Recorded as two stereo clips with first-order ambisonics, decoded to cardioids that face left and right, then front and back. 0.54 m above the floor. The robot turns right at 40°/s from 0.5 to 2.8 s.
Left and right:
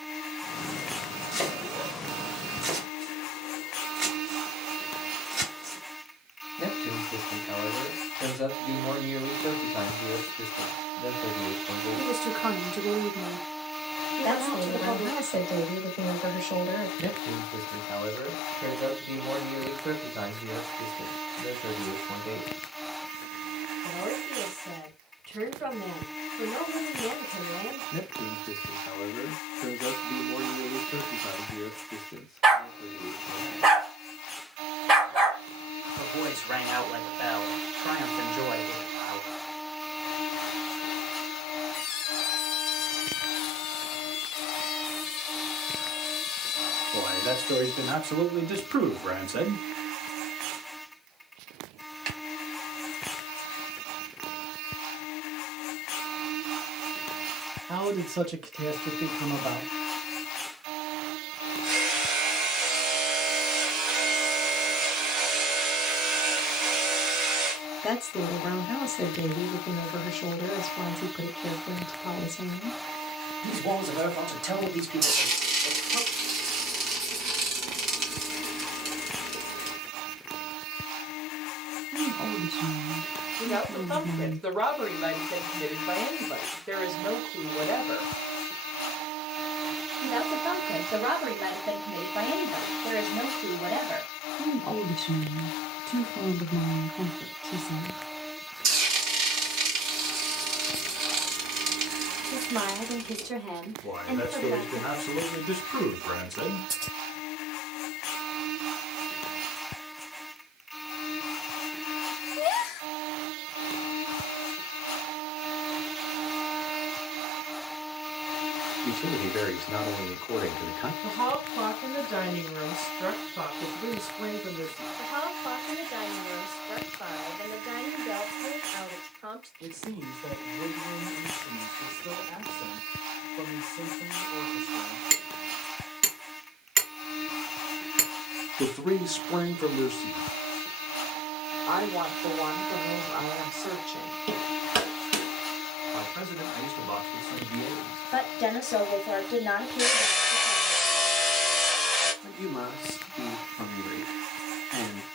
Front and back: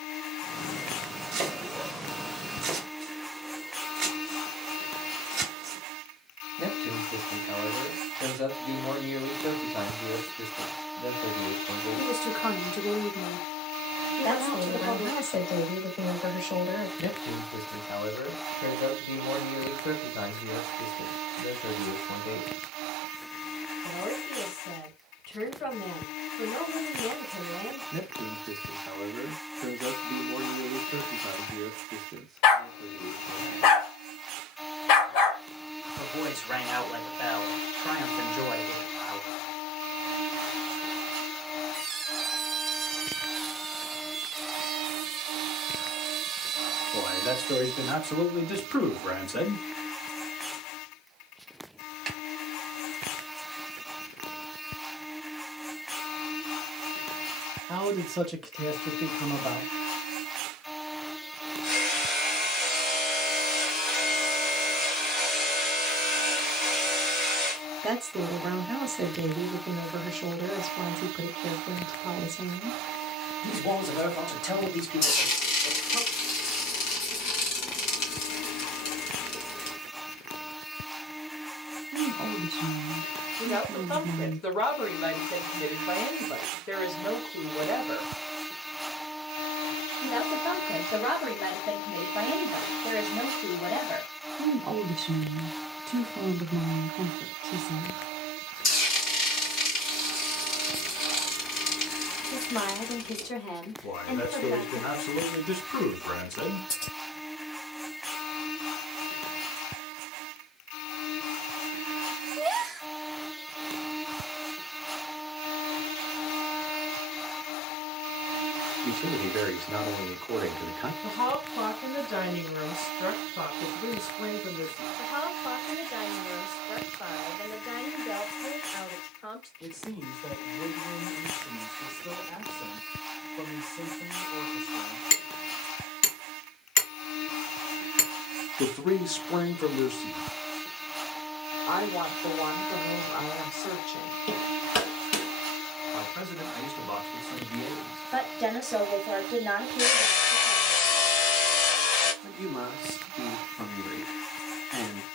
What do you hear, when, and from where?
1.3 s chopping: 175° left, 1.6 m; by 5.8 s 125° right, 1.6 m
6.6 s a man speaking: 20° left, 1.2 m
12.0 s a woman speaking: 30° right, 1.9 m
14.2 s a woman speaking: 35° right, 2.5 m
17.0 s a man speaking: 15° right, 1.4 m
23.8 s a woman speaking: 25° right, 3 m
27.9 s a man speaking: 160° left, 0.6 m
32.4 s a dog barking: 20° right, 1.4 m
36.0 s a man speaking: 55° right, 2.5 m
41.7 s a squeak: 120° left, 0.7 m
46.9 s a man speaking: 70° right, 1.3 m
52.1 s a snare drum: 110° right, 0.6 m
57.7 s a man speaking: 110° right, 0.9 m
61.6 s hammering: 60° right, 2.5 m
67.8 s a woman speaking: 150° left, 0.7 m
73.4 s a man speaking: 70° right, 2 m
75.0 s frying: 35° right, 1.8 m
81.9 s a woman speaking: 140° right, 0.6 m
83.4 s a woman speaking: 15° right, 2 m
90.0 s a woman speaking: 50° right, 1.2 m
94.4 s a woman speaking: 160° right, 0.8 m
98.6 s frying: 55° right, 3 m
102.3 s a woman speaking: 30° right, 2.0 m
103.8 s a man speaking: 15° right, 1.7 m
106.7 s scissors: 35° right, 3 m
112.4 s a gasp: 100° left, 0.5 m
118.8 s a man speaking: 145° left, 0.8 m
121.0 s a woman speaking: 25° right, 3 m
123.6 s a man speaking: 20° right, 2.5 m
125.0 s a woman speaking: 50° right, 2.5 m
129.6 s a man speaking: 80° right, 1.7 m
135.1 s hammering: 25° right, 2.5 m
138.6 s a man speaking: 10° left, 0.8 m
141.7 s a woman speaking: 55° right, 2 m
144.3 s hammering: 55° right, 3 m
145.9 s a man speaking: 80° right, 1.9 m
148.1 s a woman speaking: 95° left, 1.1 m
149.8 s hammering: 5° left, 0.8 m
152.2 s a man speaking: 20° left, 1.1 m